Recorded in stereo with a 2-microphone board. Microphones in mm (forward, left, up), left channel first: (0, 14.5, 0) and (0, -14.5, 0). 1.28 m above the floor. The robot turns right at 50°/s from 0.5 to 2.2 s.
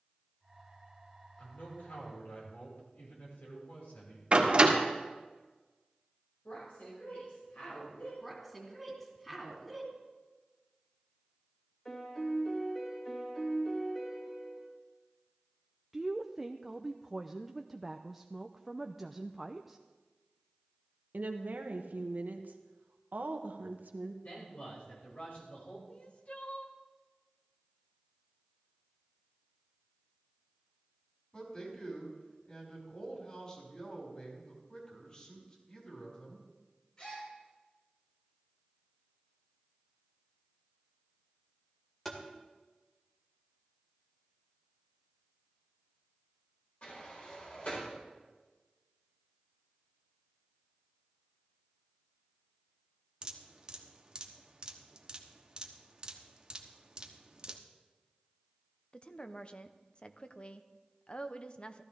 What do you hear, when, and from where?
1.4 s a man speaking: 60° left, 4.5 m; by 4.2 s 100° left, 4.5 m
4.3 s a door slam: 40° right (ahead or behind), 1.7 m
6.5 s a woman speaking: 80° left, 5.5 m
8.2 s a woman speaking: 10° left (ahead or behind), 2.5 m
11.8 s a piano: 25° left (ahead or behind), 2 m
15.9 s a woman speaking: 5° right (ahead or behind), 0.5 m
21.1 s a woman speaking: 75° right (ahead or behind), 1.3 m
24.2 s a man speaking: 60° left (ahead or behind), 5.5 m
25.9 s crying: 45° left (ahead or behind), 1.0 m
31.3 s a man speaking: 35° left (ahead or behind), 5.5 m
37.0 s a gasp: 35° left (ahead or behind), 7.5 m
42.0 s tapping: 5° left (ahead or behind), 2 m
46.8 s a sliding door: 55° left (ahead or behind), 5 m
53.2 s dripping: 30° right (ahead or behind), 1.1 m
58.9 s a woman speaking: 40° left (ahead or behind), 0.7 m